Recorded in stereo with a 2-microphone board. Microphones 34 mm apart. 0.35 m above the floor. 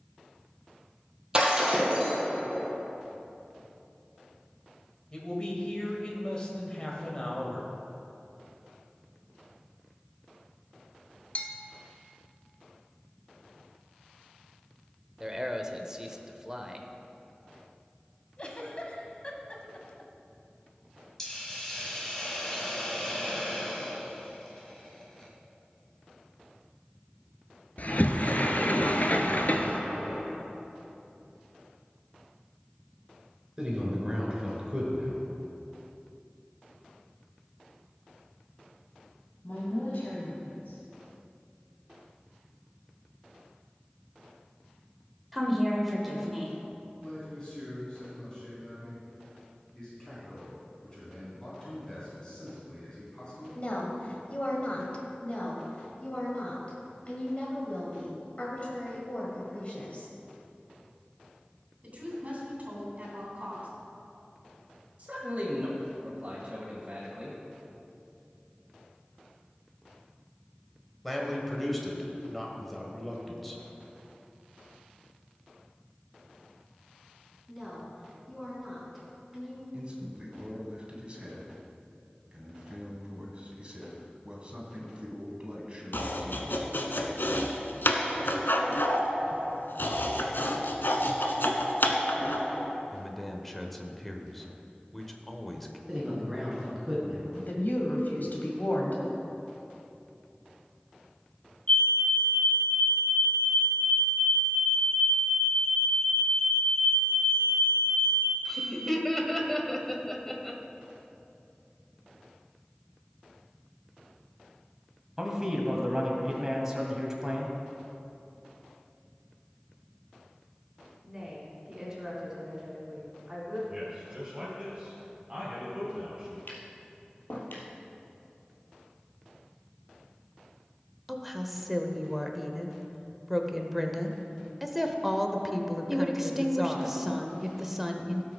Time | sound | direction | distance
1.3 | breaking glass | 20° right (ahead or behind) | 3 m
5.1 | a man speaking | 25° left (ahead or behind) | 1.9 m
11.3 | a bell | 45° left (ahead or behind) | 0.9 m
15.2 | a man speaking | 20° right (ahead or behind) | 0.8 m
18.4 | a giggle | 30° left (ahead or behind) | 1.2 m
21.2 | a hiss | 15° left (ahead or behind) | 2.0 m
27.8 | a sliding door | 50° left (ahead or behind) | 0.9 m
33.6 | a man speaking | 20° right (ahead or behind) | 4 m
39.4 | a woman speaking | 50° left (ahead or behind) | 1.9 m
45.3 | a woman speaking | centre (ahead or behind) | 1.1 m
47.0 | a man speaking | 25° left (ahead or behind) | 4 m
53.5 | a woman speaking | 40° left (ahead or behind) | 1.8 m
55.2 | a woman speaking | 40° left (ahead or behind) | 1.7 m
61.8 | a woman speaking | 45° right (ahead or behind) | 3 m
65.0 | a man speaking | 40° right (ahead or behind) | 2 m
71.0 | a man speaking | 5° left (ahead or behind) | 1.7 m
77.5 | a woman speaking | 5° right (ahead or behind) | 4 m
79.7 | a man speaking | 30° right (ahead or behind) | 2.5 m
85.9 | chopping | 75° left (ahead or behind) | 1.1 m
92.9 | a man speaking | 5° left (ahead or behind) | 1.0 m
95.9 | a man speaking | 5° right (ahead or behind) | 4 m
97.4 | a woman speaking | 55° left (ahead or behind) | 1.8 m
101.7 | a fire alarm | 45° left (ahead or behind) | 3.5 m
108.5 | laughter | 10° left (ahead or behind) | 1.3 m
115.2 | a man speaking | 15° right (ahead or behind) | 1.9 m
121.0 | a woman speaking | 15° right (ahead or behind) | 4 m
123.7 | a man speaking | 35° right (ahead or behind) | 3 m
126.5 | tapping | 65° left (ahead or behind) | 2 m
131.1 | a woman speaking | 5° right (ahead or behind) | 0.9 m
135.9 | a woman speaking | 10° right (ahead or behind) | 0.9 m